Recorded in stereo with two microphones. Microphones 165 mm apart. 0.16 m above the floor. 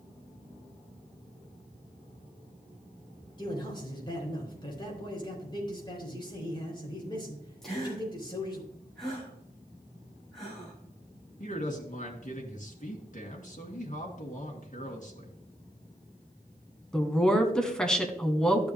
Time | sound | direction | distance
3.4 | a man speaking | 30° left (ahead or behind) | 4 m
7.6 | a gasp | centre (ahead or behind) | 5 m
11.4 | a man speaking | 50° left (ahead or behind) | 1.9 m
16.9 | a woman speaking | 5° left (ahead or behind) | 1.1 m